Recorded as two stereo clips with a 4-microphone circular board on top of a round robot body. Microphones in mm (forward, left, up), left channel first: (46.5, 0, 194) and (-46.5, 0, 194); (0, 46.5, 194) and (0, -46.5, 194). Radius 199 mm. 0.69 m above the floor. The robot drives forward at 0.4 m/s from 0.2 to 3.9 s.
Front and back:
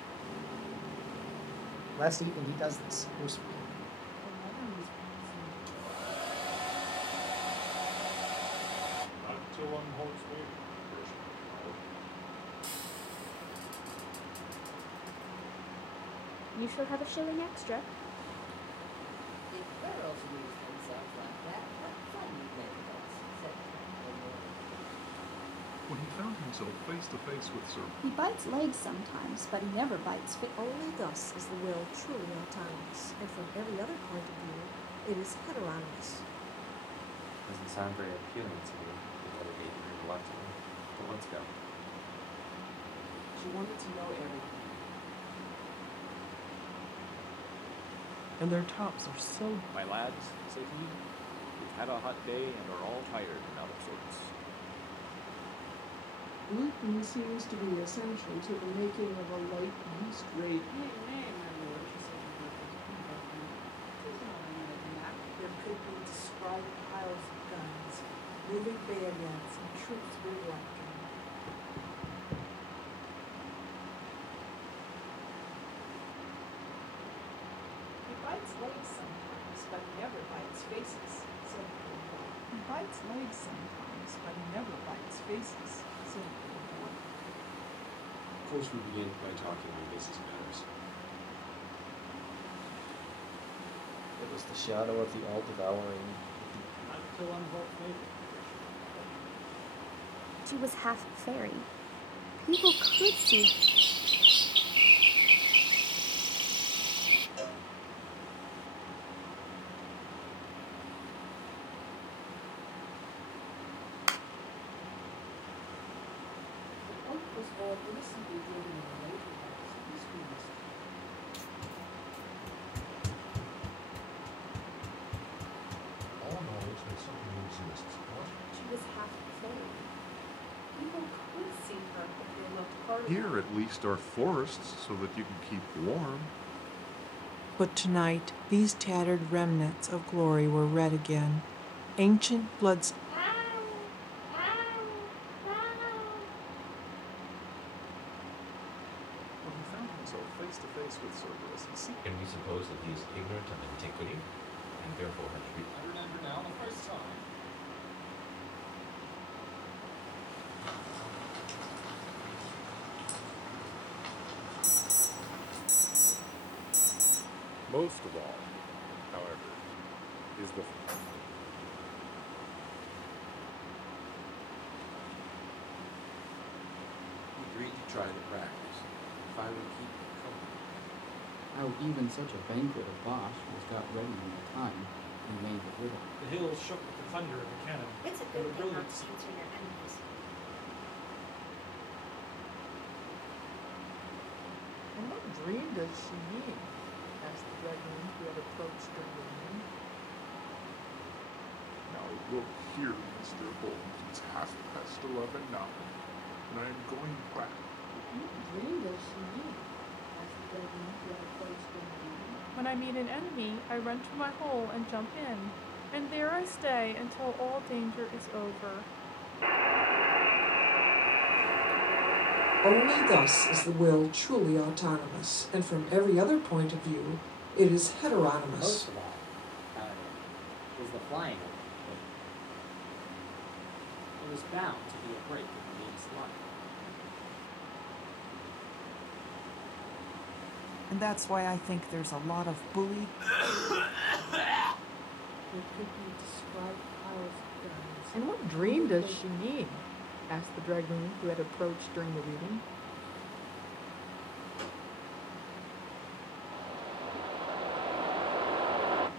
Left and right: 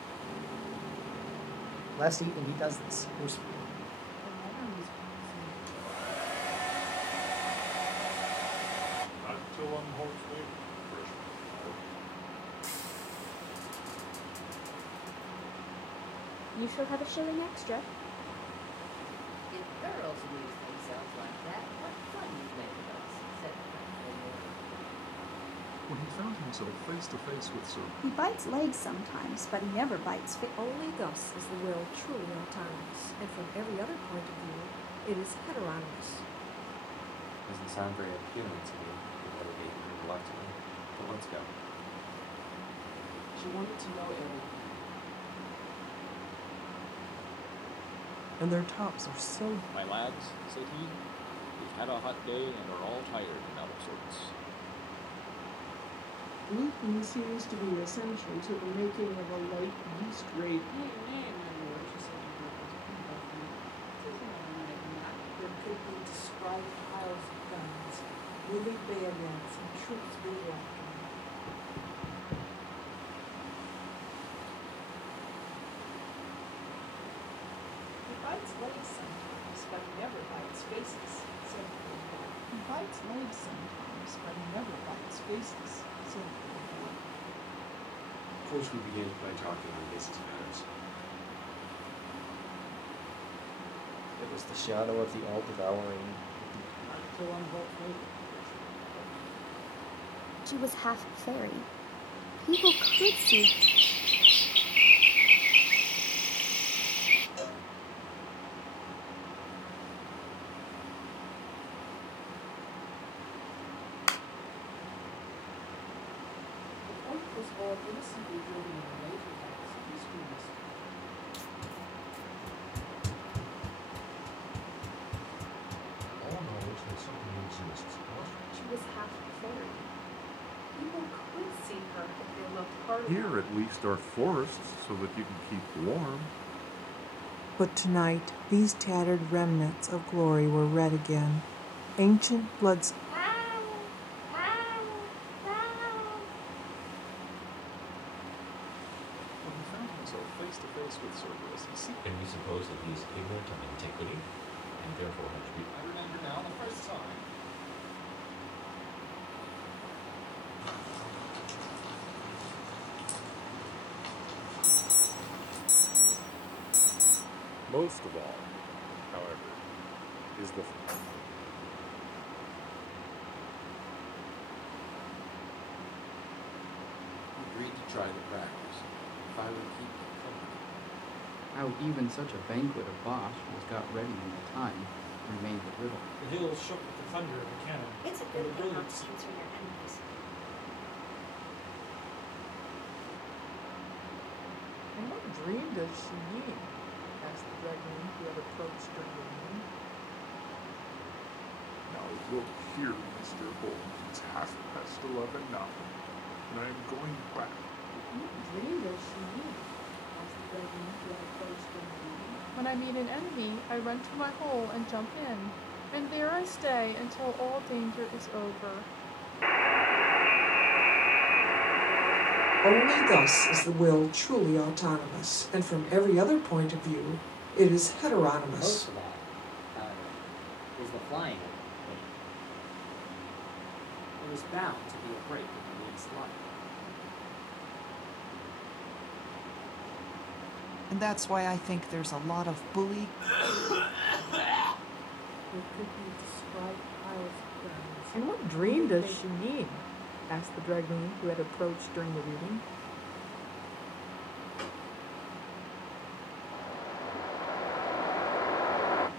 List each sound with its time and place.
2.0 s a man speaking: 130° right, 1.1 m; by 3.7 s 155° right, 1.6 m
4.2 s a woman speaking: 165° left, 4 m
5.7 s a hair dryer: 160° left, 2 m
9.2 s a man speaking: 165° left, 2.5 m
12.6 s frying: 150° left, 2.5 m
16.6 s a woman speaking: 50° left, 0.5 m
19.5 s a woman speaking: 175° right, 2 m
25.9 s a man speaking: 110° right, 1.1 m
28.0 s a woman speaking: 145° left, 0.8 m
30.6 s a woman speaking: 150° right, 0.9 m
37.5 s a man speaking: 120° left, 2.5 m
43.4 s a woman speaking: 115° left, 1.9 m
48.4 s a woman speaking: 125° right, 0.9 m
49.7 s a man speaking: 120° left, 0.8 m
56.5 s a woman speaking: 45° left, 1.6 m
60.7 s a woman speaking: 70° left, 2.5 m
65.4 s a woman speaking: 110° left, 3.5 m
71.5 s knocking: 110° left, 0.8 m
78.1 s a woman speaking: 105° left, 4 m
82.5 s a woman speaking: 125° right, 1.3 m
88.5 s a man speaking: 155° left, 2.5 m
94.2 s a man speaking: 140° right, 1.4 m
96.8 s a man speaking: 105° left, 1.3 m
100.5 s a woman speaking: 125° left, 0.6 m
102.5 s a bird: 165° left, 0.9 m
107.4 s a cowbell: 100° left, 4.5 m
114.1 s a clap: 135° left, 1.0 m
116.9 s a woman speaking: 165° left, 3.5 m
121.3 s tape being pulled: 100° left, 4.5 m
126.2 s a man speaking: 100° left, 4.5 m
128.5 s a woman speaking: 170° left, 3.5 m
133.1 s a man speaking: 85° right, 1.0 m
137.6 s a woman speaking: 85° left, 0.7 m
143.1 s a cat meowing: 25° left, 0.6 m
149.4 s a man speaking: 125° left, 1.4 m
152.0 s a man speaking: 105° left, 4.5 m
155.7 s a man speaking: 155° left, 3.5 m
160.6 s frying: 100° left, 1.7 m
164.6 s an alarm: 60° left, 2.5 m
167.7 s a man speaking: 130° right, 0.5 m
170.9 s keys jangling: 135° left, 2.5 m
177.3 s a man speaking: 125° left, 2.5 m
181.6 s a man speaking: 170° right, 1.2 m
186.2 s a man speaking: 100° left, 3 m
188.0 s a woman speaking: 105° left, 3.5 m
195.0 s a woman speaking: 140° right, 1.1 m
201.9 s a man speaking: 135° left, 1.6 m
208.1 s a woman speaking: 140° left, 2 m
212.6 s a woman speaking: 55° left, 0.8 m
219.4 s a buzzer: 170° left, 1.8 m
222.6 s a woman speaking: 145° left, 3.5 m
228.6 s a man speaking: 115° left, 1.6 m
234.2 s a man speaking: 145° left, 2 m
240.9 s a woman speaking: 15° left, 0.9 m
243.2 s a cough: 90° left, 2.0 m
245.5 s a woman speaking: 160° right, 1.7 m
248.1 s a woman speaking: 125° left, 0.9 m
254.6 s a gunshot: 170° left, 3 m
256.5 s a whoosh: 145° left, 0.5 m